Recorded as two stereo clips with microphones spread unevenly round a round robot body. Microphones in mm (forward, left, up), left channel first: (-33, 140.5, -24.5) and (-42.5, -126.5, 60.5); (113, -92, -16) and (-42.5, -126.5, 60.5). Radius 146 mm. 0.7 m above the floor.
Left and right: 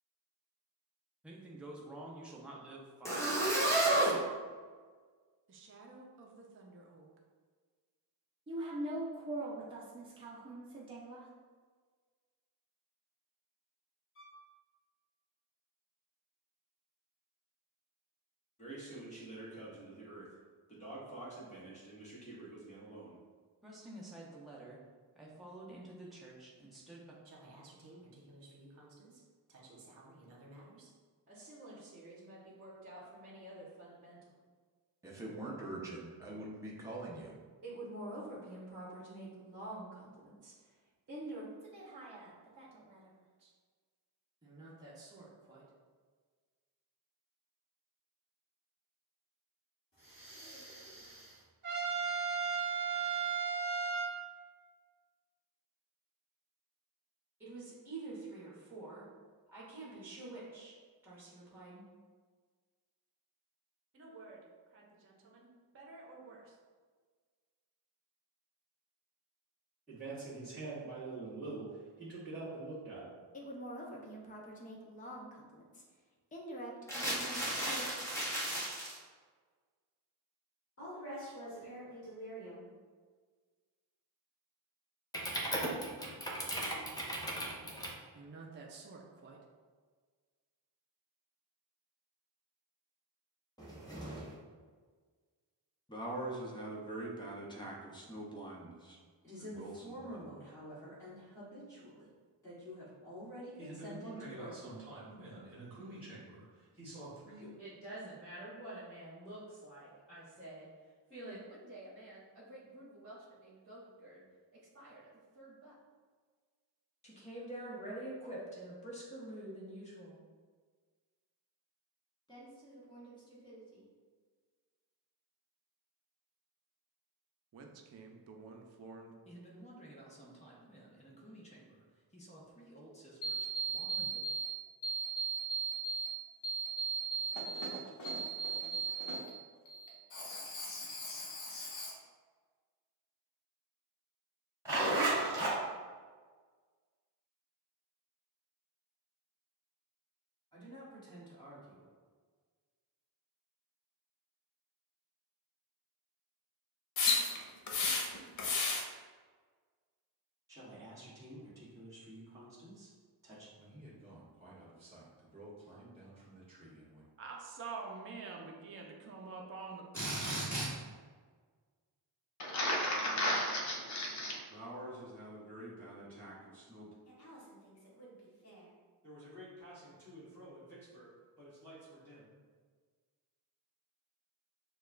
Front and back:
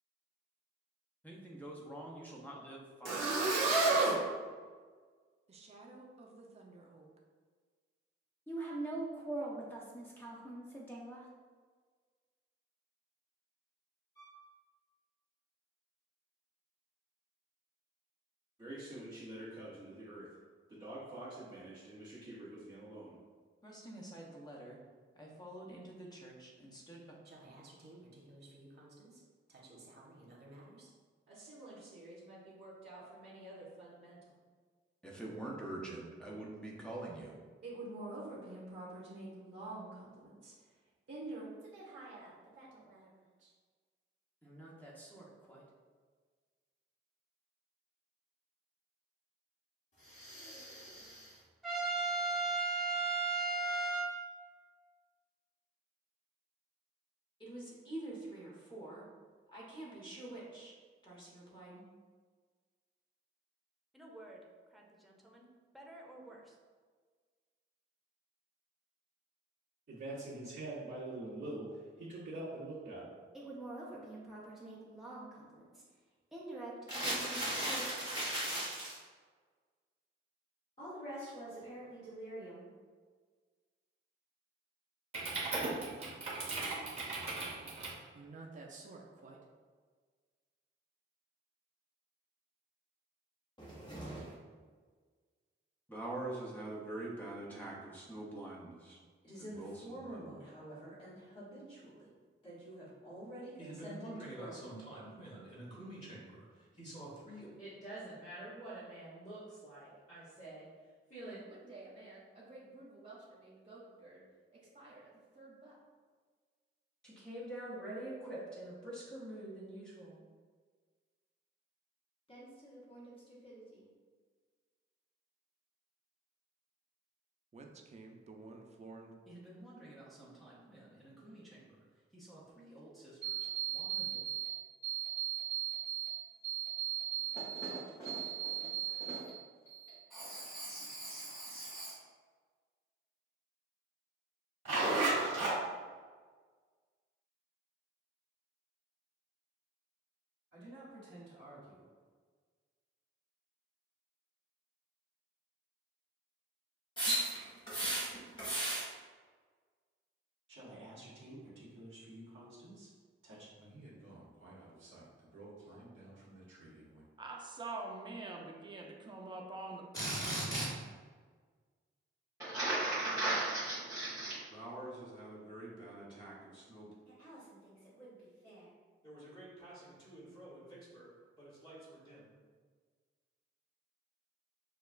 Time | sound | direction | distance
1.2 | a man speaking | 20° left | 0.6 m
3.0 | a zipper | 165° left | 0.7 m
5.5 | a woman speaking | 100° right | 0.6 m
8.5 | a woman speaking | 5° right | 0.6 m
14.2 | a violin | 65° left | 0.6 m
18.6 | a man speaking | 105° left | 1.1 m
23.6 | a woman speaking | 15° left | 0.7 m
27.2 | a woman speaking | 135° right | 1.2 m
31.3 | a woman speaking | 155° right | 1.1 m
35.0 | a man speaking | 10° left | 0.6 m
37.6 | a woman speaking | 150° right | 1.1 m
41.5 | a woman speaking | 170° right | 1.7 m
44.4 | a man speaking | straight ahead | 0.8 m
49.9 | breathing | 25° left | 1.8 m
51.6 | a trumpet | 35° right | 1.0 m
57.4 | a woman speaking | 5° left | 1.2 m
63.9 | a woman speaking | 45° right | 0.8 m
69.9 | a man speaking | 165° left | 1.7 m
73.3 | a woman speaking | 75° left | 0.6 m
76.9 | crumpling | 95° left | 1.1 m
80.8 | a woman speaking | 55° left | 1.4 m
85.1 | typing on a keyboard | 175° left | 0.5 m
88.2 | a man speaking | 125° right | 0.5 m
93.6 | a cupboard door | 30° left | 0.7 m
95.9 | a man speaking | 45° left | 0.5 m
99.2 | a woman speaking | 25° left | 1.7 m
103.6 | a man speaking | straight ahead | 1.3 m
107.6 | a woman speaking | 30° left | 1.3 m
111.5 | a woman speaking | 115° right | 1.2 m
117.0 | a woman speaking | 65° left | 0.8 m
122.3 | a woman speaking | 30° left | 1.0 m
127.5 | a man speaking | 100° right | 0.5 m
129.2 | a man speaking | 70° left | 0.7 m
133.2 | an alarm clock | 85° left | 0.8 m
140.1 | writing | 135° left | 0.7 m
144.7 | a zipper | 175° right | 1.8 m
150.5 | a man speaking | 150° left | 1.8 m
157.0 | a splash | 105° left | 0.6 m
160.5 | a woman speaking | straight behind | 1.5 m
163.6 | a man speaking | 165° right | 1.6 m
167.2 | a woman speaking | 75° right | 0.6 m
169.9 | a drill | 30° left | 1.6 m
172.4 | crumpling | 110° left | 0.8 m
174.5 | a man speaking | 20° left | 1.3 m
177.1 | a woman speaking | 80° left | 1.3 m
179.0 | a man speaking | 25° left | 1.6 m